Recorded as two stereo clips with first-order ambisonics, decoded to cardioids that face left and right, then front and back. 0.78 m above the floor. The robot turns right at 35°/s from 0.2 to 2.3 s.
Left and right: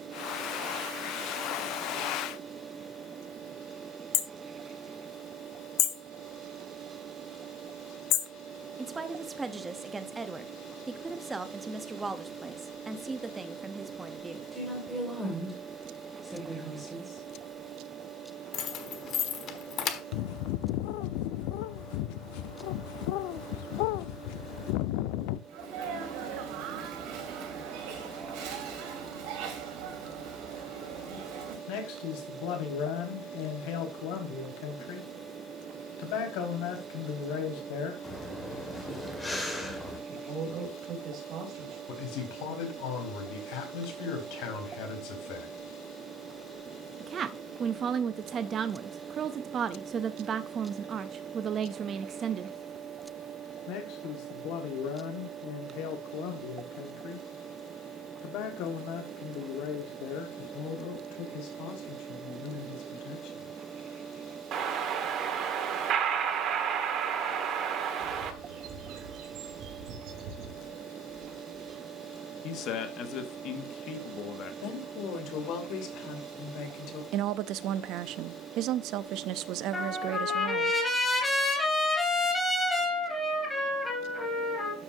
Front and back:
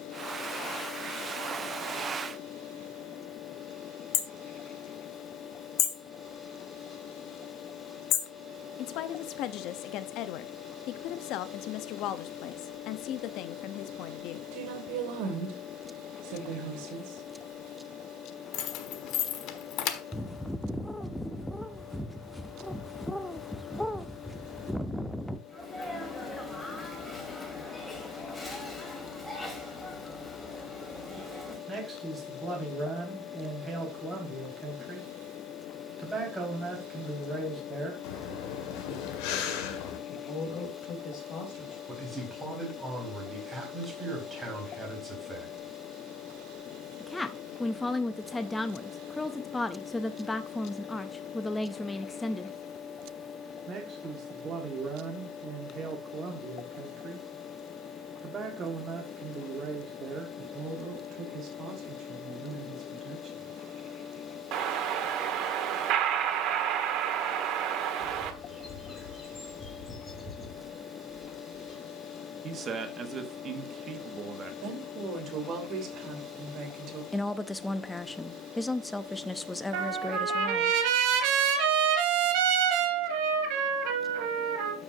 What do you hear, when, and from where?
4.1 s hammering: 45° left, 1.2 m
8.8 s a woman speaking: 15° right, 0.9 m
14.5 s a woman speaking: 170° right, 2.5 m
18.5 s keys jangling: 35° left, 1.3 m
20.1 s a bird: 85° left, 0.6 m
25.5 s a sneeze: 85° right, 5 m
31.7 s a man speaking: 95° left, 4.5 m
38.0 s breathing: 5° left, 2.0 m
40.1 s a woman speaking: 35° right, 3.5 m
41.9 s a man speaking: 100° left, 4.5 m
47.0 s a woman speaking: 70° right, 0.5 m
53.7 s a man speaking: 115° left, 1.6 m
60.4 s a woman speaking: 115° left, 6 m
64.5 s an explosion: 140° right, 1.8 m
68.0 s a bird: 75° right, 2.0 m
72.4 s a man speaking: 120° left, 1.5 m
74.6 s a woman speaking: 125° left, 3.5 m
77.1 s a woman speaking: 80° right, 0.5 m
79.7 s a trumpet: 175° left, 3 m